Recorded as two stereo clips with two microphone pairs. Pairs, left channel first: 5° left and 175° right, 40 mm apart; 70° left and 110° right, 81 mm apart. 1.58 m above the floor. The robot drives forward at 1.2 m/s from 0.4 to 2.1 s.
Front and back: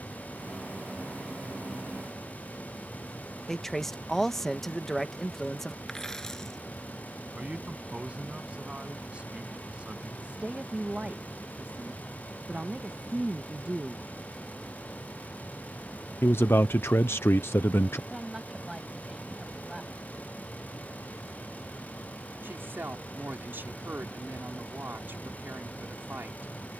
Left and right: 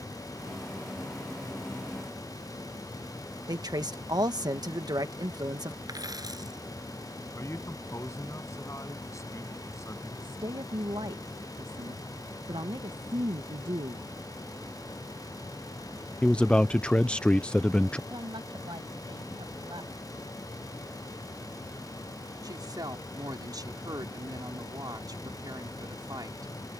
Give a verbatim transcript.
They traced all sin to the direct influence of... Are you composed enough so that I will speak to the subject? Say if you like, but I'll make a scene if you do. He was about to tread streets that had been... Tr she felt more than she heard the men on the watch preparing for the fight.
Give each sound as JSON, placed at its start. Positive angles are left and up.
{"t": 3.5, "sound": "a man speaking", "azimuth_deg": -75}
{"t": 5.9, "sound": "a dropped coin", "azimuth_deg": -70}
{"t": 7.4, "sound": "a man speaking", "azimuth_deg": 125}
{"t": 10.2, "sound": "a woman speaking", "azimuth_deg": -120}
{"t": 16.2, "sound": "a man speaking", "azimuth_deg": -5}
{"t": 18.1, "sound": "a woman speaking", "azimuth_deg": -95}
{"t": 22.4, "sound": "a woman speaking", "azimuth_deg": -145}